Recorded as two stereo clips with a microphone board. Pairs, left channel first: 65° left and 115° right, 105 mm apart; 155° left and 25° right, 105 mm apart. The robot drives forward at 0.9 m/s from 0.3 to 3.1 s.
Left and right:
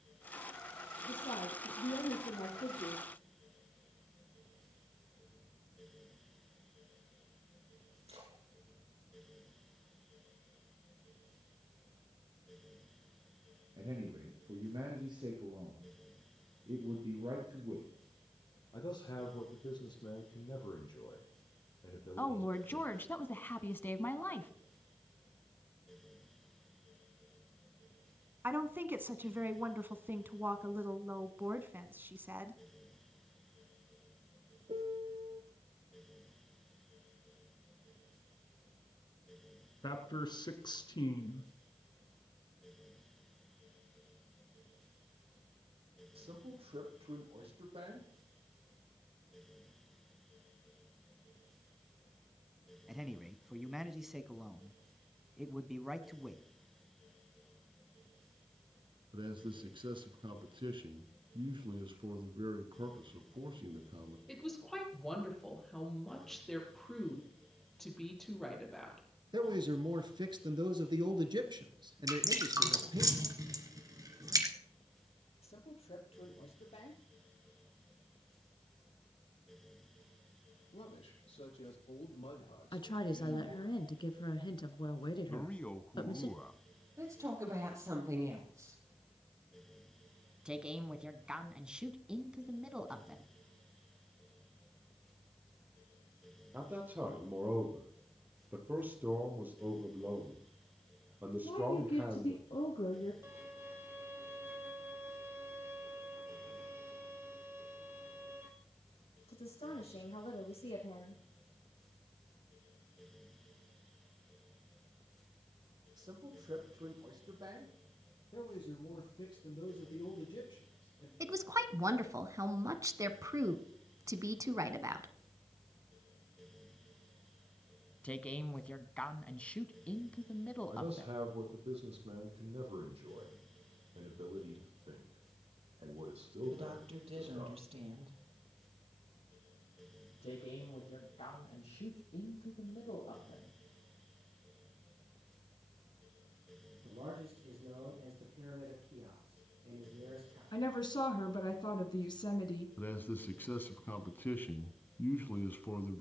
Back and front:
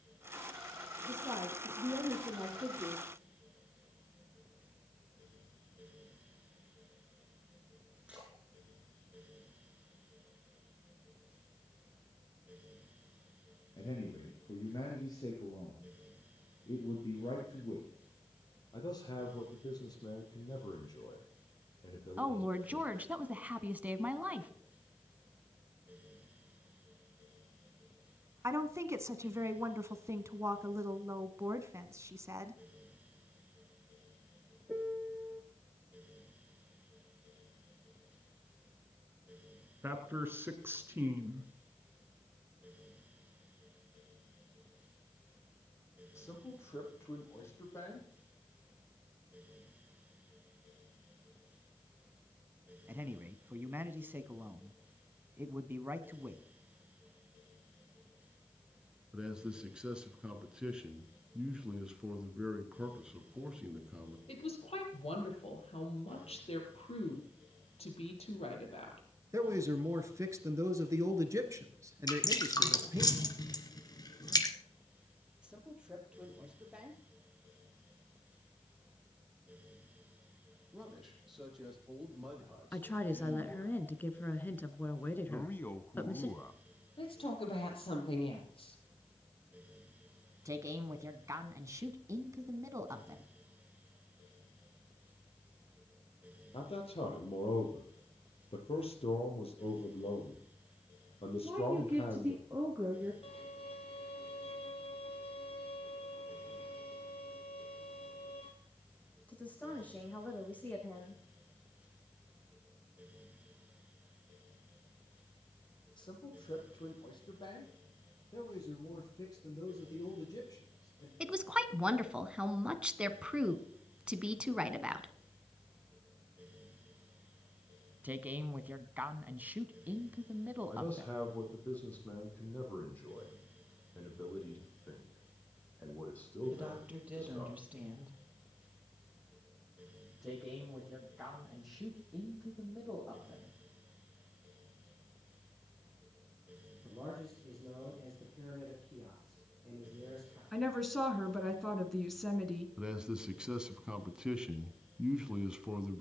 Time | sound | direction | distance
1.1 | a woman speaking | 40° left | 7.5 m
8.1 | a splash | 100° right | 9.5 m
13.8 | a man speaking | 155° right | 3.5 m
18.7 | a man speaking | 110° left | 4 m
22.2 | a woman speaking | 30° left | 1.1 m
28.4 | a woman speaking | 60° right | 1.3 m
34.7 | a piano | 100° right | 1.1 m
39.8 | a man speaking | 40° left | 2.5 m
46.1 | a man speaking | 140° right | 5.5 m
52.9 | a man speaking | 35° right | 1.0 m
59.1 | a man speaking | 100° right | 2.5 m
64.3 | a woman speaking | 155° left | 5.5 m
69.3 | a man speaking | 80° right | 2.5 m
72.1 | dripping | 160° right | 1.8 m
75.4 | a man speaking | 60° left | 4 m
80.7 | a man speaking | 65° left | 7 m
82.7 | a woman speaking | 90° left | 1.6 m
85.3 | a man speaking | 125° left | 1.0 m
87.0 | a man speaking | 175° right | 5.5 m
90.5 | a man speaking | 40° right | 1.4 m
96.5 | a man speaking | 175° left | 4 m
101.4 | a woman speaking | 45° left | 2.5 m
103.2 | a violin | straight behind | 2.5 m
109.3 | a woman speaking | 80° left | 8 m
116.0 | a man speaking | 160° right | 6.5 m
118.3 | a man speaking | 105° left | 5 m
121.2 | a woman speaking | 95° right | 1.3 m
128.0 | a man speaking | 15° left | 1.1 m
130.7 | a man speaking | 130° right | 5.5 m
136.5 | a woman speaking | 95° right | 4 m
140.2 | a man speaking | 70° left | 7 m
146.8 | a man speaking | 115° right | 6 m
150.5 | a woman speaking | 70° left | 2 m
152.8 | a man speaking | 45° left | 1.4 m